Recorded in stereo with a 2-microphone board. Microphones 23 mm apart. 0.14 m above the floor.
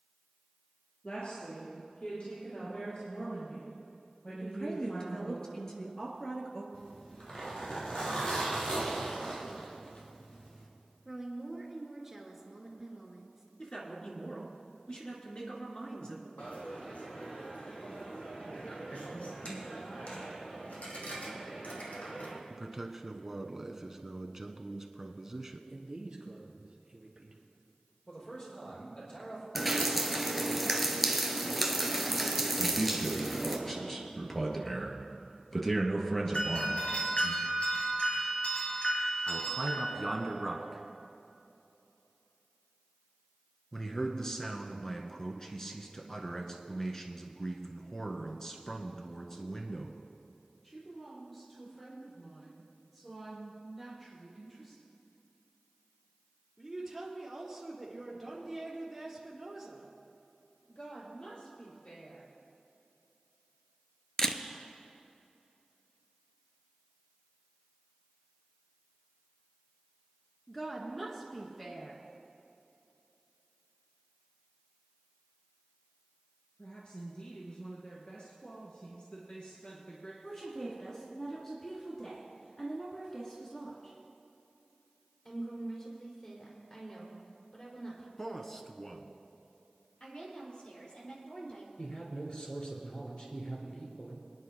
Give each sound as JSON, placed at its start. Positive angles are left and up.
{"t": 1.0, "sound": "a woman speaking", "side_deg": 55, "distance_m": 3.0}
{"t": 4.4, "sound": "a woman speaking", "side_deg": 30, "distance_m": 2.5}
{"t": 6.7, "sound": "a zipper", "side_deg": 45, "distance_m": 4.0}
{"t": 11.1, "sound": "a woman speaking", "side_deg": -15, "distance_m": 2.0}
{"t": 13.6, "sound": "a man speaking", "side_deg": 40, "distance_m": 2.5}
{"t": 16.4, "sound": "a dropped coin", "side_deg": 80, "distance_m": 2.5}
{"t": 22.5, "sound": "a man speaking", "side_deg": -20, "distance_m": 1.0}
{"t": 25.7, "sound": "a man speaking", "side_deg": -30, "distance_m": 3.0}
{"t": 28.1, "sound": "a man speaking", "side_deg": 40, "distance_m": 5.0}
{"t": 29.6, "sound": "dripping", "side_deg": 0, "distance_m": 1.1}
{"t": 32.6, "sound": "a man speaking", "side_deg": 15, "distance_m": 2.0}
{"t": 36.3, "sound": "a doorbell", "side_deg": 55, "distance_m": 4.0}
{"t": 39.3, "sound": "a man speaking", "side_deg": -10, "distance_m": 1.1}
{"t": 43.7, "sound": "a man speaking", "side_deg": 20, "distance_m": 1.4}
{"t": 50.6, "sound": "a woman speaking", "side_deg": 5, "distance_m": 4.0}
{"t": 56.6, "sound": "a woman speaking", "side_deg": -5, "distance_m": 3.0}
{"t": 60.7, "sound": "a woman speaking", "side_deg": 55, "distance_m": 4.0}
{"t": 64.2, "sound": "a camera shutter", "side_deg": 25, "distance_m": 0.7}
{"t": 70.5, "sound": "a woman speaking", "side_deg": 15, "distance_m": 1.6}
{"t": 76.6, "sound": "a woman speaking", "side_deg": 55, "distance_m": 1.8}
{"t": 80.2, "sound": "a woman speaking", "side_deg": 25, "distance_m": 1.9}
{"t": 85.2, "sound": "a woman speaking", "side_deg": 30, "distance_m": 4.5}
{"t": 88.2, "sound": "a man speaking", "side_deg": 20, "distance_m": 1.1}
{"t": 90.0, "sound": "a woman speaking", "side_deg": 45, "distance_m": 3.5}
{"t": 91.8, "sound": "a man speaking", "side_deg": 45, "distance_m": 3.0}